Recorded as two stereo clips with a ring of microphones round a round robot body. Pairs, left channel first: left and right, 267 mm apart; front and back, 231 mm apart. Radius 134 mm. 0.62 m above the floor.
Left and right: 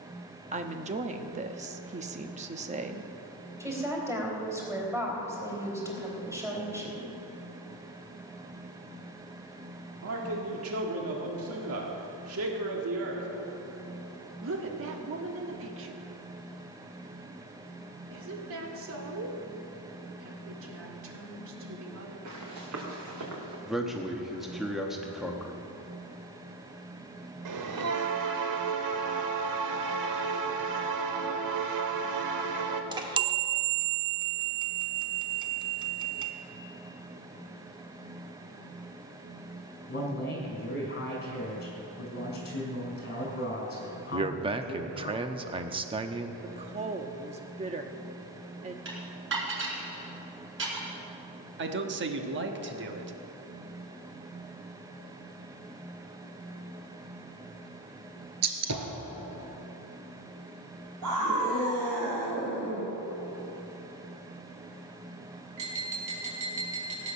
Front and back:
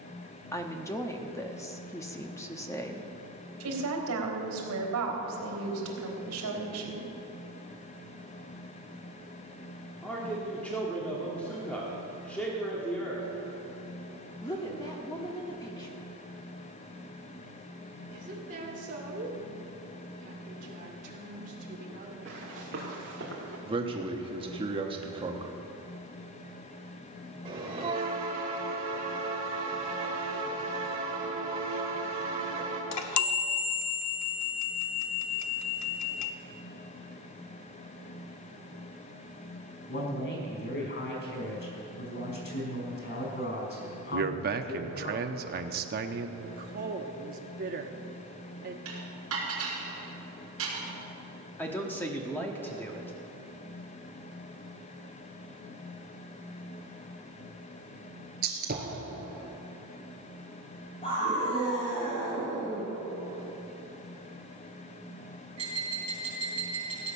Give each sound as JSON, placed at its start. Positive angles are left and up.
{"t": 0.5, "sound": "a woman speaking", "azimuth_deg": -65, "distance_m": 0.8}
{"t": 3.6, "sound": "a woman speaking", "azimuth_deg": -170, "distance_m": 3.5}
{"t": 10.0, "sound": "a man speaking", "azimuth_deg": -85, "distance_m": 1.7}
{"t": 14.4, "sound": "a woman speaking", "azimuth_deg": -70, "distance_m": 1.3}
{"t": 18.1, "sound": "a woman speaking", "azimuth_deg": -125, "distance_m": 2.0}
{"t": 22.2, "sound": "running footsteps", "azimuth_deg": -115, "distance_m": 4.0}
{"t": 23.7, "sound": "a man speaking", "azimuth_deg": -175, "distance_m": 1.1}
{"t": 27.4, "sound": "a bell", "azimuth_deg": -110, "distance_m": 1.3}
{"t": 32.9, "sound": "a chime", "azimuth_deg": -15, "distance_m": 0.9}
{"t": 39.9, "sound": "a man speaking", "azimuth_deg": 35, "distance_m": 5.5}
{"t": 44.1, "sound": "a man speaking", "azimuth_deg": -155, "distance_m": 0.8}
{"t": 46.4, "sound": "a woman speaking", "azimuth_deg": -150, "distance_m": 0.7}
{"t": 48.9, "sound": "dishes clattering", "azimuth_deg": -135, "distance_m": 4.5}
{"t": 51.6, "sound": "a man speaking", "azimuth_deg": -80, "distance_m": 1.2}
{"t": 58.4, "sound": "a gunshot", "azimuth_deg": -120, "distance_m": 1.6}
{"t": 61.0, "sound": "a scream", "azimuth_deg": -70, "distance_m": 4.5}
{"t": 65.6, "sound": "tapping", "azimuth_deg": -110, "distance_m": 5.0}